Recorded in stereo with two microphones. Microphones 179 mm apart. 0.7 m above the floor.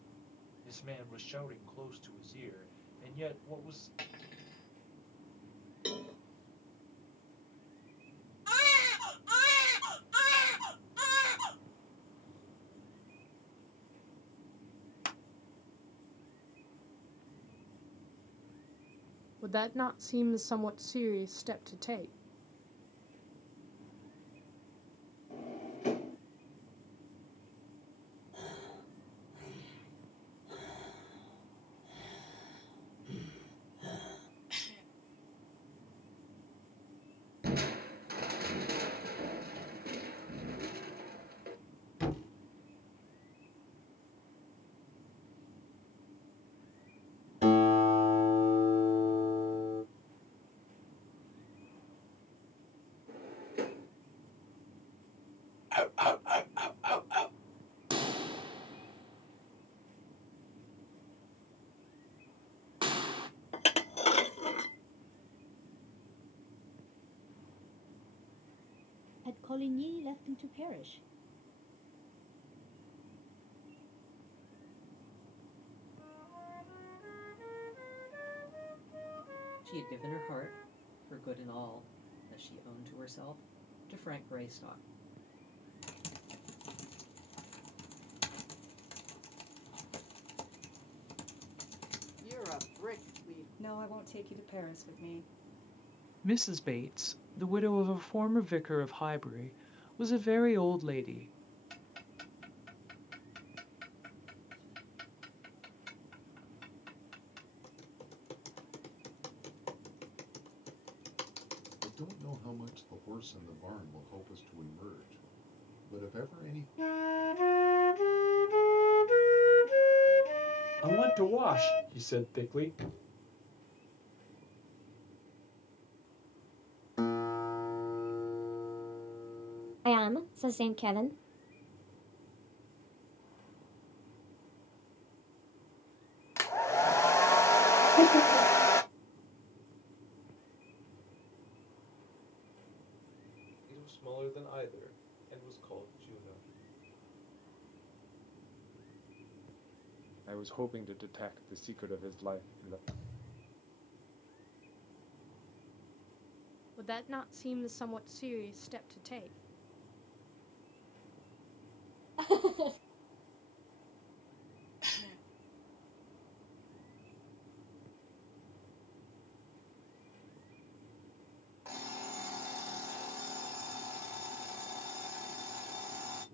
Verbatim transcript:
This man was shouting close to his ear, and yet what was... Would that not seem a somewhat serious step to take? Had Coligny left him to perish? She had given her heart, for good and all, as she owned to herself, to Frank Greystock. You're a brick, sweet. No, I won't take you to Paris with me. Missus Bates, the widow of a former vicar of Highbury, was a very old lady. I don't know how much the horse in the barn will help us to emerge, but if ever any... I want to wash, he said thickly. I am, says Saint Kevin. He was smaller than either, and was called Juno. I was hoping to detect the secret of his life in the... Would that not seem a somewhat serious step to take?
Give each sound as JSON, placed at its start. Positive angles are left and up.
{"t": 0.7, "sound": "a man speaking", "side_deg": 5, "distance_m": 3.0}
{"t": 4.0, "sound": "cutlery clinking", "side_deg": 55, "distance_m": 1.4}
{"t": 5.8, "sound": "a cowbell", "side_deg": -5, "distance_m": 1.0}
{"t": 8.5, "sound": "a baby crying", "side_deg": -25, "distance_m": 2.5}
{"t": 15.1, "sound": "crushing", "side_deg": 55, "distance_m": 1.4}
{"t": 19.4, "sound": "a woman speaking", "side_deg": -20, "distance_m": 0.5}
{"t": 25.3, "sound": "a drawer", "side_deg": 40, "distance_m": 1.5}
{"t": 28.3, "sound": "a gasp", "side_deg": -30, "distance_m": 3.5}
{"t": 34.5, "sound": "a cough", "side_deg": -5, "distance_m": 1.8}
{"t": 37.4, "sound": "crushing", "side_deg": -60, "distance_m": 0.7}
{"t": 42.0, "sound": "a thud", "side_deg": 0, "distance_m": 3.5}
{"t": 47.4, "sound": "a guitar", "side_deg": -40, "distance_m": 1.7}
{"t": 53.1, "sound": "a drawer", "side_deg": -60, "distance_m": 1.0}
{"t": 55.7, "sound": "a dog barking", "side_deg": -35, "distance_m": 1.4}
{"t": 57.9, "sound": "a pop", "side_deg": -30, "distance_m": 0.8}
{"t": 63.5, "sound": "dishes clattering", "side_deg": 35, "distance_m": 0.6}
{"t": 69.2, "sound": "a woman speaking", "side_deg": -40, "distance_m": 0.8}
{"t": 76.0, "sound": "a flute", "side_deg": -10, "distance_m": 3.5}
{"t": 79.7, "sound": "a man speaking", "side_deg": 30, "distance_m": 1.2}
{"t": 85.8, "sound": "typing on a keyboard", "side_deg": 30, "distance_m": 1.0}
{"t": 92.2, "sound": "a woman speaking", "side_deg": 5, "distance_m": 2.0}
{"t": 93.6, "sound": "a woman speaking", "side_deg": 35, "distance_m": 1.4}
{"t": 96.2, "sound": "a woman speaking", "side_deg": -5, "distance_m": 0.6}
{"t": 101.7, "sound": "ticking", "side_deg": 0, "distance_m": 3.5}
{"t": 107.6, "sound": "typing on a keyboard", "side_deg": 35, "distance_m": 1.4}
{"t": 111.8, "sound": "a man speaking", "side_deg": -35, "distance_m": 2.5}
{"t": 116.8, "sound": "a flute", "side_deg": 40, "distance_m": 0.5}
{"t": 120.8, "sound": "a man speaking", "side_deg": 20, "distance_m": 1.8}
{"t": 122.8, "sound": "a thud", "side_deg": 75, "distance_m": 1.4}
{"t": 127.0, "sound": "a guitar", "side_deg": 20, "distance_m": 0.7}
{"t": 129.8, "sound": "a woman speaking", "side_deg": -30, "distance_m": 0.7}
{"t": 136.4, "sound": "a hair dryer", "side_deg": 15, "distance_m": 0.8}
{"t": 137.8, "sound": "laughter", "side_deg": 50, "distance_m": 2.0}
{"t": 143.7, "sound": "a man speaking", "side_deg": 45, "distance_m": 2.0}
{"t": 150.3, "sound": "a man speaking", "side_deg": -25, "distance_m": 0.7}
{"t": 152.9, "sound": "a thud", "side_deg": -55, "distance_m": 1.5}
{"t": 156.8, "sound": "a woman speaking", "side_deg": 0, "distance_m": 0.6}
{"t": 162.2, "sound": "laughter", "side_deg": -30, "distance_m": 0.5}
{"t": 164.8, "sound": "a cough", "side_deg": -20, "distance_m": 2.5}
{"t": 171.7, "sound": "an alarm clock", "side_deg": -15, "distance_m": 3.0}